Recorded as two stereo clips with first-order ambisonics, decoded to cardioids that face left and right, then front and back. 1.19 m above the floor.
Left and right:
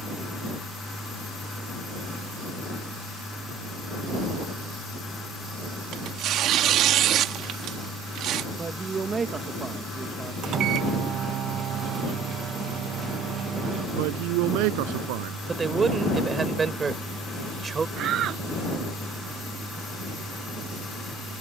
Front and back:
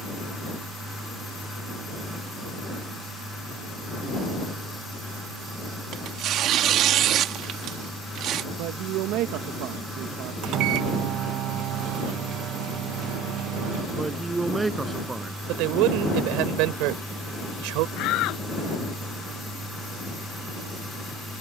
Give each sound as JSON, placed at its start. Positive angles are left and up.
{"t": 5.9, "sound": "tearing paper", "azimuth_deg": -135}
{"t": 8.6, "sound": "a man speaking", "azimuth_deg": -160}
{"t": 10.4, "sound": "a microwave", "azimuth_deg": -140}
{"t": 13.9, "sound": "a man speaking", "azimuth_deg": -100}
{"t": 15.5, "sound": "a man speaking", "azimuth_deg": -160}
{"t": 18.0, "sound": "a shout", "azimuth_deg": -40}